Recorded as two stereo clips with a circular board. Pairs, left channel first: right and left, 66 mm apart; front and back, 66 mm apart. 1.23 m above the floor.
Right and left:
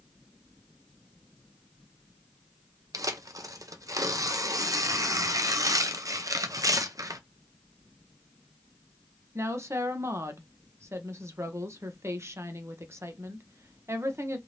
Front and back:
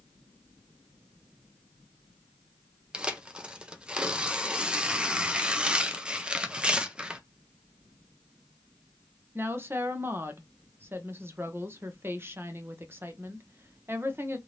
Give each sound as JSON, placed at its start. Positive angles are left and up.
{"t": 2.9, "sound": "tearing paper", "azimuth_deg": 105, "distance_m": 0.6}
{"t": 9.3, "sound": "a woman speaking", "azimuth_deg": 130, "distance_m": 0.8}